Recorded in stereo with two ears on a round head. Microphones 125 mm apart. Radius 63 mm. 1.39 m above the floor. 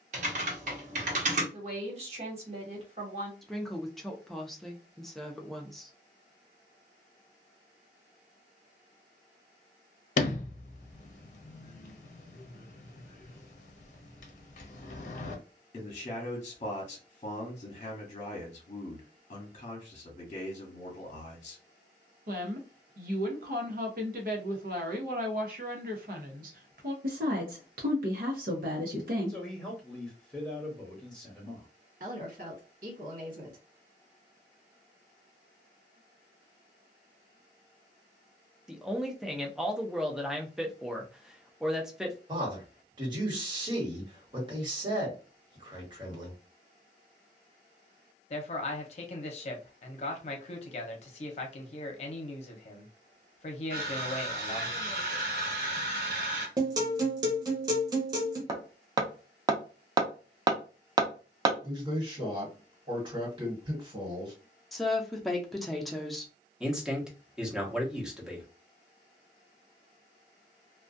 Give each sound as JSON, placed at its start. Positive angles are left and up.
{"t": 0.1, "sound": "typing on a keyboard", "side_deg": -60, "distance_m": 1.0}
{"t": 1.5, "sound": "a woman speaking", "side_deg": -50, "distance_m": 1.3}
{"t": 3.4, "sound": "a woman speaking", "side_deg": 0, "distance_m": 0.5}
{"t": 10.2, "sound": "a sliding door", "side_deg": 55, "distance_m": 0.6}
{"t": 15.7, "sound": "a man speaking", "side_deg": 40, "distance_m": 0.8}
{"t": 22.3, "sound": "a woman speaking", "side_deg": -70, "distance_m": 0.9}
{"t": 27.0, "sound": "a woman speaking", "side_deg": -80, "distance_m": 0.7}
{"t": 29.3, "sound": "a man speaking", "side_deg": 10, "distance_m": 0.8}
{"t": 32.0, "sound": "a woman speaking", "side_deg": -60, "distance_m": 1.4}
{"t": 38.7, "sound": "a man speaking", "side_deg": -5, "distance_m": 0.6}
{"t": 42.3, "sound": "a man speaking", "side_deg": -35, "distance_m": 1.3}
{"t": 48.3, "sound": "a man speaking", "side_deg": 50, "distance_m": 0.7}
{"t": 53.7, "sound": "crushing", "side_deg": -70, "distance_m": 1.0}
{"t": 56.6, "sound": "a guitar", "side_deg": -30, "distance_m": 0.8}
{"t": 58.5, "sound": "hammering", "side_deg": -30, "distance_m": 0.5}
{"t": 61.6, "sound": "a man speaking", "side_deg": -40, "distance_m": 1.5}
{"t": 64.7, "sound": "a woman speaking", "side_deg": 0, "distance_m": 0.5}
{"t": 66.6, "sound": "a man speaking", "side_deg": -5, "distance_m": 0.8}